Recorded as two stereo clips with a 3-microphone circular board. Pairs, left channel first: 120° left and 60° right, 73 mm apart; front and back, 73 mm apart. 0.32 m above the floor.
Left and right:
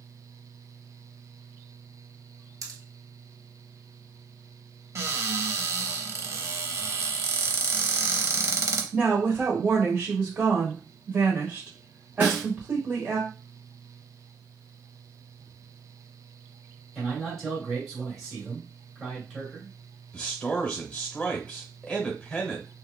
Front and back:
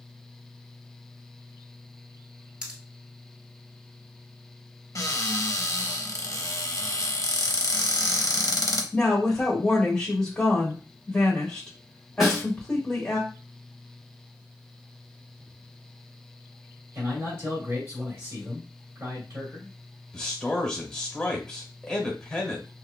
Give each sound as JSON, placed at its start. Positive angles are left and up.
{"t": 2.6, "sound": "a pop", "azimuth_deg": -100, "distance_m": 1.0}
{"t": 5.0, "sound": "a cupboard door", "azimuth_deg": -25, "distance_m": 0.7}
{"t": 8.9, "sound": "a woman speaking", "azimuth_deg": -55, "distance_m": 1.1}
{"t": 12.2, "sound": "a snare drum", "azimuth_deg": -90, "distance_m": 1.3}
{"t": 16.9, "sound": "a man speaking", "azimuth_deg": -150, "distance_m": 1.7}
{"t": 20.1, "sound": "a man speaking", "azimuth_deg": 65, "distance_m": 1.0}